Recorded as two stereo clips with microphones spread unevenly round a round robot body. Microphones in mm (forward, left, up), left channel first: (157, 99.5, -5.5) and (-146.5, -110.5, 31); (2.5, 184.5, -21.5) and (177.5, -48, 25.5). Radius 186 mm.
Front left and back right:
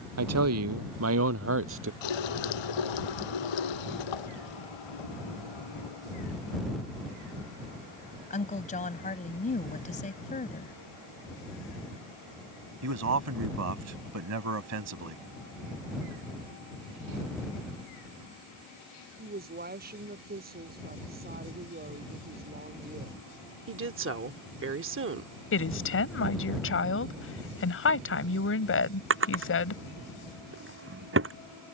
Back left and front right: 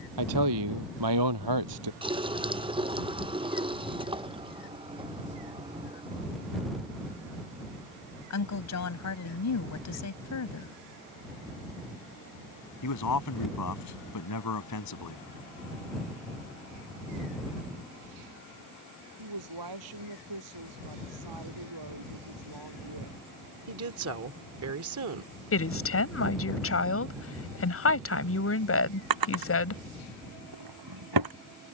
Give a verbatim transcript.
I tell you, my own heart still... Uncle John hardly knew what to say further. He was often rebuffed, but never offensively. He was lashing the thistles by the side of the road with his long whip. He did so very soon. "It is ten, my dear child, and high time you were in bed," he said.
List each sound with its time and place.
0.2 s a man speaking: 95° right; by 1.9 s 90° right
2.0 s a running tap: 20° left
8.3 s a woman speaking: 105° left
12.8 s a man speaking: 165° left
19.2 s a woman speaking: 80° right
23.7 s a woman speaking: 95° right
25.5 s a woman speaking: 90° left
29.1 s a drawer: 85° right